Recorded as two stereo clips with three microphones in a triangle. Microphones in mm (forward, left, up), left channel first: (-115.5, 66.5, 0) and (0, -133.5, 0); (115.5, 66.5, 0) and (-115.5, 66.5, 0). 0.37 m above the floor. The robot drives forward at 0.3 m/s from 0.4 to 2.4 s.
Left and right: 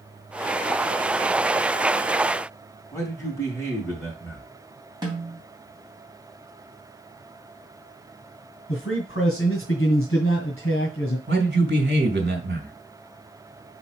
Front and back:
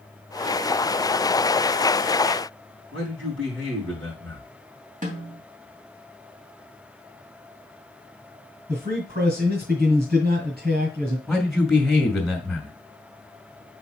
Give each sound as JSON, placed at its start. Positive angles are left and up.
{"t": 2.9, "sound": "a man speaking", "azimuth_deg": -165, "distance_m": 3.5}
{"t": 5.0, "sound": "a snare drum", "azimuth_deg": -130, "distance_m": 2.5}
{"t": 8.7, "sound": "a man speaking", "azimuth_deg": 135, "distance_m": 2.0}
{"t": 11.3, "sound": "a man speaking", "azimuth_deg": -90, "distance_m": 2.0}